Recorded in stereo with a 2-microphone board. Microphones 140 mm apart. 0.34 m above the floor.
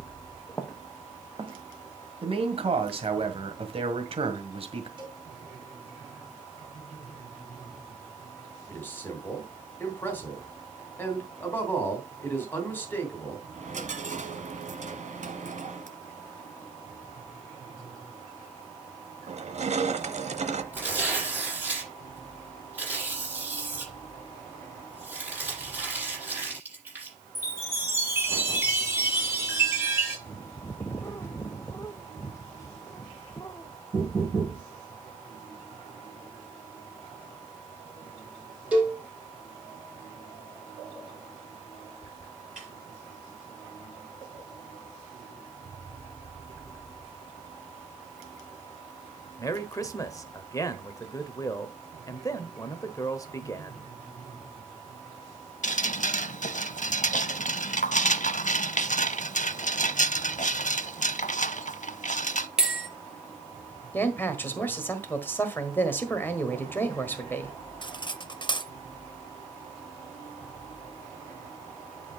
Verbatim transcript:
The main cause, however, of their return was because it is simple, impressive, and, above all, it is unmistakable. Merry Christmas, again with a good will, and then one of the girls began. Dan Patch was more susceptible to suffering than a superannuated dray horse would be.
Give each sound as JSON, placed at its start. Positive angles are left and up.
{"t": 0.5, "sound": "footsteps", "side_deg": 10, "distance_m": 1.6}
{"t": 2.2, "sound": "a man speaking", "side_deg": -45, "distance_m": 1.8}
{"t": 5.0, "sound": "a cowbell", "side_deg": -30, "distance_m": 3.5}
{"t": 8.7, "sound": "a man speaking", "side_deg": 15, "distance_m": 3.0}
{"t": 13.5, "sound": "a dropped coin", "side_deg": -60, "distance_m": 1.4}
{"t": 19.3, "sound": "crushing", "side_deg": -55, "distance_m": 0.8}
{"t": 20.7, "sound": "tearing paper", "side_deg": -10, "distance_m": 7.0}
{"t": 27.4, "sound": "a chime", "side_deg": -15, "distance_m": 7.0}
{"t": 30.3, "sound": "a bird", "side_deg": 20, "distance_m": 0.5}
{"t": 33.9, "sound": "knocking", "side_deg": -15, "distance_m": 4.0}
{"t": 38.7, "sound": "a cowbell", "side_deg": -10, "distance_m": 3.5}
{"t": 42.6, "sound": "a snare drum", "side_deg": -5, "distance_m": 6.5}
{"t": 49.4, "sound": "a man speaking", "side_deg": 25, "distance_m": 1.0}
{"t": 55.6, "sound": "dripping", "side_deg": 60, "distance_m": 0.6}
{"t": 62.6, "sound": "a bell", "side_deg": -5, "distance_m": 1.9}
{"t": 63.9, "sound": "a man speaking", "side_deg": 15, "distance_m": 1.6}
{"t": 67.8, "sound": "cutlery clinking", "side_deg": 35, "distance_m": 0.5}